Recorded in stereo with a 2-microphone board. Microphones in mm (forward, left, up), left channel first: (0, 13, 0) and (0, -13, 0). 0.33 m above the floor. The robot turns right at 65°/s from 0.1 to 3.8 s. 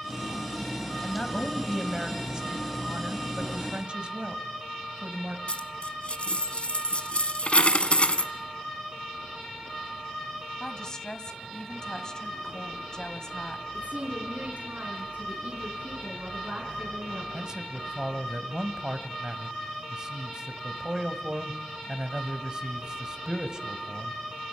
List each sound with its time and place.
1.0 s a woman speaking: 130° left, 1.9 m; by 5.4 s 50° right, 1.9 m
5.5 s a dropped coin: 50° left (ahead or behind), 0.9 m
10.6 s a woman speaking: 30° left (ahead or behind), 1.8 m
13.7 s a woman speaking: 65° right (ahead or behind), 4 m
17.3 s a man speaking: 30° right (ahead or behind), 1.9 m